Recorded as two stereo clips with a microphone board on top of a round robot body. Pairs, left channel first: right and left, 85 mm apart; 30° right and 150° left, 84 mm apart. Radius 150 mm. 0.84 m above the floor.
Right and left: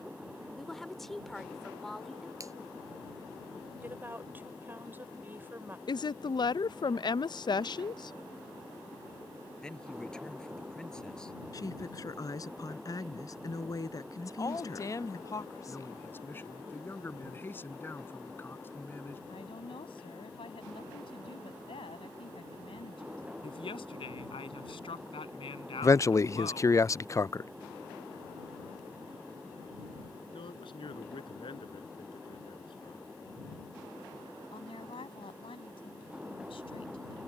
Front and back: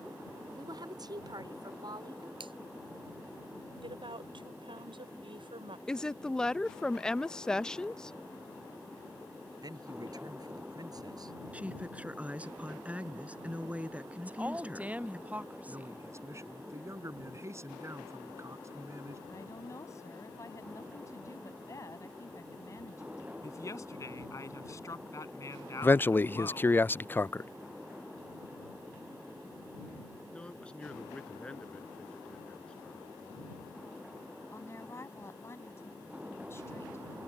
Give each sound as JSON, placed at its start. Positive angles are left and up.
{"t": 0.6, "sound": "a woman speaking", "azimuth_deg": -175}
{"t": 2.4, "sound": "a finger snap", "azimuth_deg": 140}
{"t": 3.8, "sound": "a woman speaking", "azimuth_deg": 155}
{"t": 5.9, "sound": "a woman speaking", "azimuth_deg": -110}
{"t": 9.6, "sound": "a man speaking", "azimuth_deg": -170}
{"t": 11.5, "sound": "a woman speaking", "azimuth_deg": -135}
{"t": 14.2, "sound": "a woman speaking", "azimuth_deg": -140}
{"t": 15.7, "sound": "a man speaking", "azimuth_deg": -155}
{"t": 19.3, "sound": "a woman speaking", "azimuth_deg": -85}
{"t": 23.4, "sound": "a woman speaking", "azimuth_deg": -85}
{"t": 25.8, "sound": "a man speaking", "azimuth_deg": -80}
{"t": 30.3, "sound": "a man speaking", "azimuth_deg": -110}
{"t": 34.5, "sound": "a woman speaking", "azimuth_deg": -90}